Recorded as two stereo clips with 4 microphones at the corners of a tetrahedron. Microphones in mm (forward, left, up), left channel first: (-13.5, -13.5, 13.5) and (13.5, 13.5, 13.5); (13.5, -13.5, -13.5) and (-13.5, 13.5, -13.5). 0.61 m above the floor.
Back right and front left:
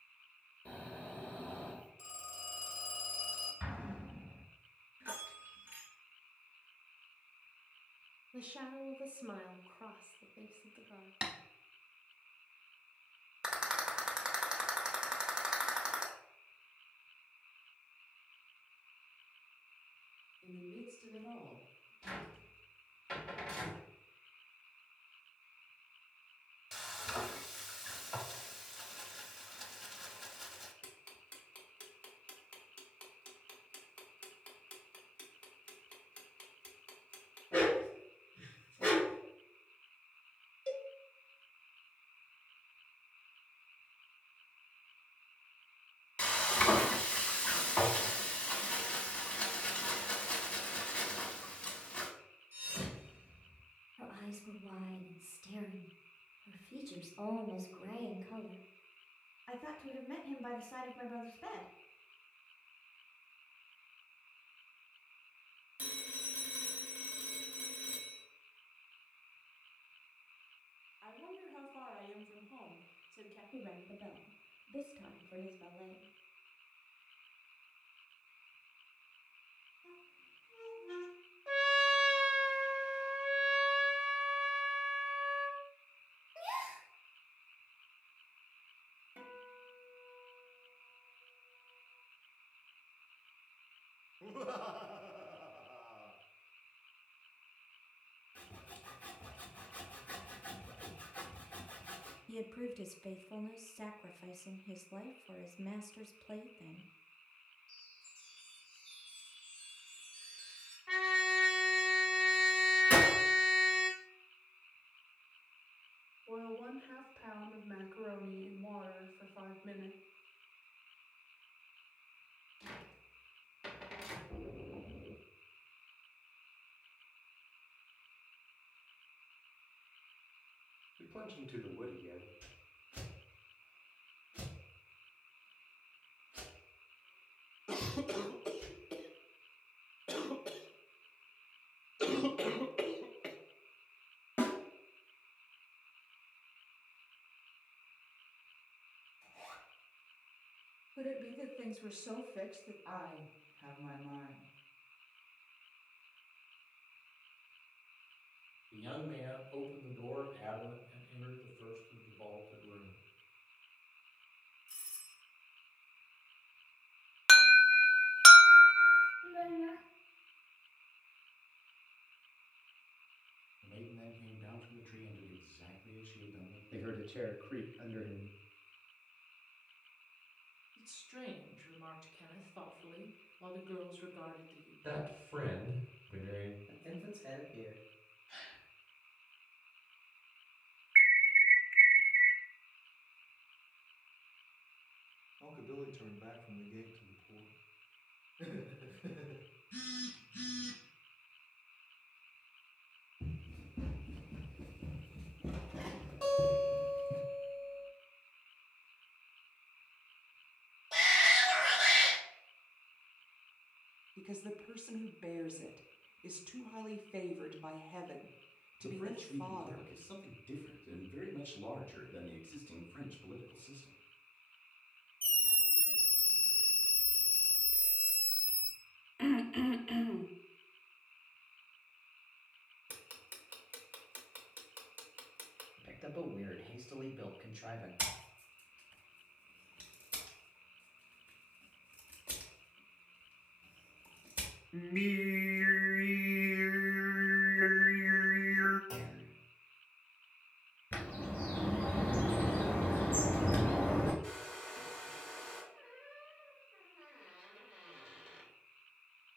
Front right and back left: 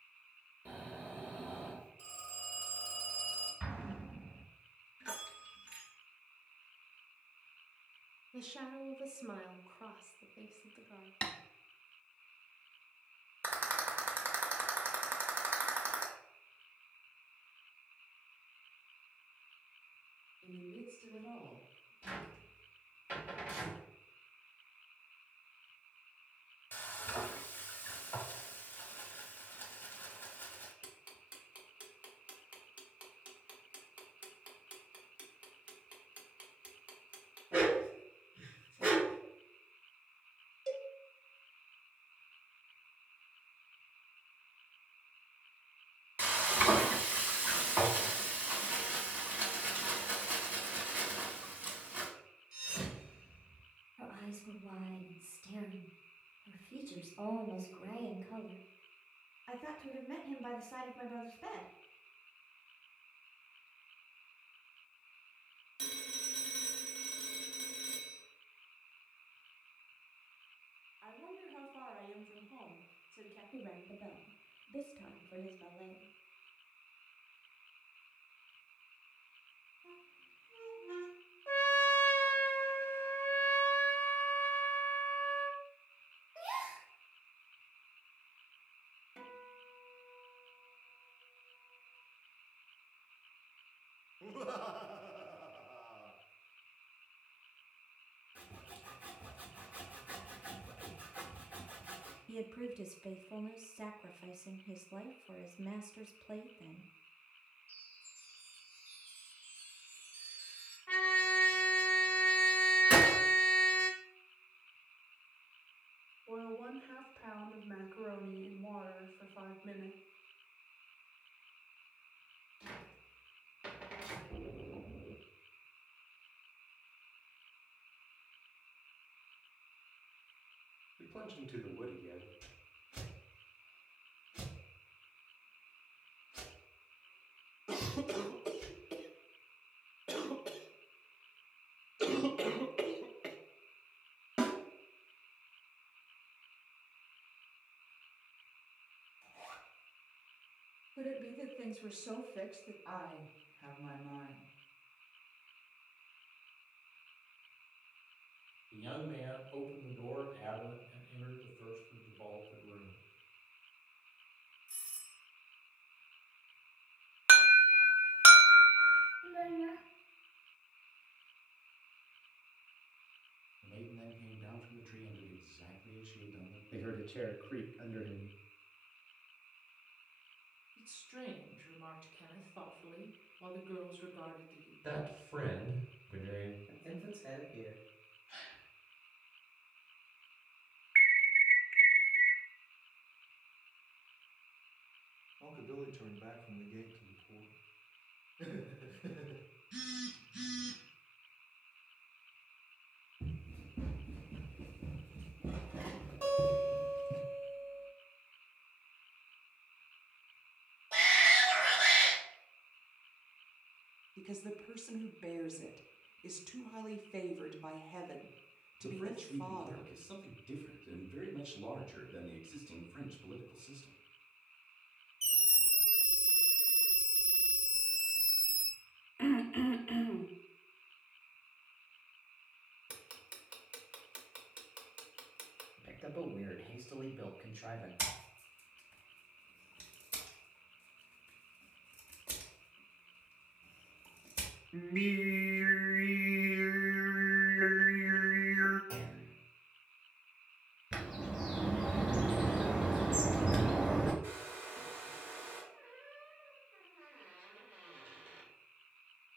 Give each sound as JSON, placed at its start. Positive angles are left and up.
{"t": 0.7, "sound": "snoring", "azimuth_deg": 175, "distance_m": 1.5}
{"t": 2.0, "sound": "a phone ringing", "azimuth_deg": 140, "distance_m": 2.5}
{"t": 3.6, "sound": "an explosion", "azimuth_deg": 90, "distance_m": 1.3}
{"t": 5.0, "sound": "a bell", "azimuth_deg": 70, "distance_m": 1.3}
{"t": 8.3, "sound": "a woman speaking", "azimuth_deg": 70, "distance_m": 0.7}
{"t": 11.2, "sound": "tapping", "azimuth_deg": 5, "distance_m": 0.8}
{"t": 13.4, "sound": "a rattle", "azimuth_deg": 115, "distance_m": 0.7}
{"t": 20.4, "sound": "a woman speaking", "azimuth_deg": 130, "distance_m": 2.5}
{"t": 22.0, "sound": "a cupboard door", "azimuth_deg": 155, "distance_m": 2.5}
{"t": 26.7, "sound": "frying", "azimuth_deg": -45, "distance_m": 0.7}
{"t": 30.8, "sound": "ticking", "azimuth_deg": 175, "distance_m": 0.8}
{"t": 37.5, "sound": "a dog barking", "azimuth_deg": 170, "distance_m": 1.5}
{"t": 40.7, "sound": "a cowbell", "azimuth_deg": -130, "distance_m": 0.9}
{"t": 46.2, "sound": "frying", "azimuth_deg": 165, "distance_m": 0.9}
{"t": 52.5, "sound": "a thud", "azimuth_deg": 75, "distance_m": 1.7}
{"t": 54.0, "sound": "a woman speaking", "azimuth_deg": 135, "distance_m": 1.9}
{"t": 59.5, "sound": "a woman speaking", "azimuth_deg": -125, "distance_m": 1.0}
{"t": 65.8, "sound": "a phone ringing", "azimuth_deg": 65, "distance_m": 0.9}
{"t": 71.0, "sound": "a woman speaking", "azimuth_deg": 145, "distance_m": 1.5}
{"t": 73.5, "sound": "a woman speaking", "azimuth_deg": 5, "distance_m": 0.7}
{"t": 79.8, "sound": "a squeak", "azimuth_deg": 135, "distance_m": 1.0}
{"t": 81.5, "sound": "a trumpet", "azimuth_deg": -25, "distance_m": 0.5}
{"t": 86.3, "sound": "a gasp", "azimuth_deg": 95, "distance_m": 1.4}
{"t": 89.2, "sound": "a guitar", "azimuth_deg": 65, "distance_m": 0.9}
{"t": 94.2, "sound": "laughter", "azimuth_deg": 60, "distance_m": 0.6}
{"t": 98.3, "sound": "sawing", "azimuth_deg": 180, "distance_m": 0.8}
{"t": 102.3, "sound": "a woman speaking", "azimuth_deg": 150, "distance_m": 0.5}
{"t": 107.7, "sound": "a chime", "azimuth_deg": 150, "distance_m": 1.5}
{"t": 110.9, "sound": "a trumpet", "azimuth_deg": -15, "distance_m": 0.8}
{"t": 112.9, "sound": "a gunshot", "azimuth_deg": 180, "distance_m": 1.5}
{"t": 116.3, "sound": "a woman speaking", "azimuth_deg": 100, "distance_m": 1.8}
{"t": 122.6, "sound": "a cupboard door", "azimuth_deg": 125, "distance_m": 1.1}
{"t": 124.3, "sound": "a splash", "azimuth_deg": 0, "distance_m": 0.7}
{"t": 131.0, "sound": "a man speaking", "azimuth_deg": 75, "distance_m": 1.3}
{"t": 132.4, "sound": "a whoosh", "azimuth_deg": 85, "distance_m": 1.7}
{"t": 137.7, "sound": "a cough", "azimuth_deg": -175, "distance_m": 0.6}
{"t": 144.4, "sound": "a snare drum", "azimuth_deg": -160, "distance_m": 0.9}
{"t": 149.2, "sound": "a zipper", "azimuth_deg": 135, "distance_m": 2.0}
{"t": 151.0, "sound": "a woman speaking", "azimuth_deg": 90, "distance_m": 0.9}
{"t": 152.8, "sound": "a woman speaking", "azimuth_deg": 70, "distance_m": 1.5}
{"t": 158.7, "sound": "a man speaking", "azimuth_deg": 130, "distance_m": 2.5}
{"t": 164.7, "sound": "a doorbell", "azimuth_deg": 150, "distance_m": 2.0}
{"t": 167.3, "sound": "an alarm", "azimuth_deg": 140, "distance_m": 0.7}
{"t": 169.2, "sound": "a child speaking", "azimuth_deg": 85, "distance_m": 0.8}
{"t": 173.6, "sound": "a man speaking", "azimuth_deg": -170, "distance_m": 1.4}
{"t": 176.7, "sound": "a man speaking", "azimuth_deg": 5, "distance_m": 0.8}
{"t": 180.8, "sound": "a woman speaking", "azimuth_deg": 120, "distance_m": 1.5}
{"t": 184.8, "sound": "a man speaking", "azimuth_deg": 85, "distance_m": 1.7}
{"t": 186.7, "sound": "a man speaking", "azimuth_deg": 90, "distance_m": 1.5}
{"t": 188.3, "sound": "a gasp", "azimuth_deg": 155, "distance_m": 2.5}
{"t": 190.9, "sound": "an alarm", "azimuth_deg": 55, "distance_m": 0.8}
{"t": 195.4, "sound": "a man speaking", "azimuth_deg": 170, "distance_m": 1.1}
{"t": 198.4, "sound": "laughter", "azimuth_deg": 85, "distance_m": 1.2}
{"t": 199.7, "sound": "a phone buzzing", "azimuth_deg": -160, "distance_m": 1.6}
{"t": 203.2, "sound": "running footsteps", "azimuth_deg": 150, "distance_m": 2.0}
{"t": 206.2, "sound": "a guitar", "azimuth_deg": 150, "distance_m": 1.9}
{"t": 210.9, "sound": "a shout", "azimuth_deg": 125, "distance_m": 1.8}
{"t": 214.2, "sound": "a woman speaking", "azimuth_deg": 75, "distance_m": 0.7}
{"t": 218.8, "sound": "a man speaking", "azimuth_deg": -170, "distance_m": 1.8}
{"t": 225.2, "sound": "a scream", "azimuth_deg": -155, "distance_m": 1.2}
{"t": 229.2, "sound": "throat clearing", "azimuth_deg": -50, "distance_m": 0.5}
{"t": 232.9, "sound": "ticking", "azimuth_deg": 75, "distance_m": 0.7}
{"t": 235.8, "sound": "a man speaking", "azimuth_deg": 105, "distance_m": 1.4}
{"t": 238.0, "sound": "scissors", "azimuth_deg": 95, "distance_m": 1.4}
{"t": 244.7, "sound": "singing", "azimuth_deg": 160, "distance_m": 0.7}
{"t": 248.9, "sound": "a clunk", "azimuth_deg": 120, "distance_m": 1.9}
{"t": 250.9, "sound": "a bird", "azimuth_deg": -160, "distance_m": 1.7}
{"t": 254.2, "sound": "a hair dryer", "azimuth_deg": 145, "distance_m": 1.2}
{"t": 255.7, "sound": "a squeak", "azimuth_deg": 110, "distance_m": 1.7}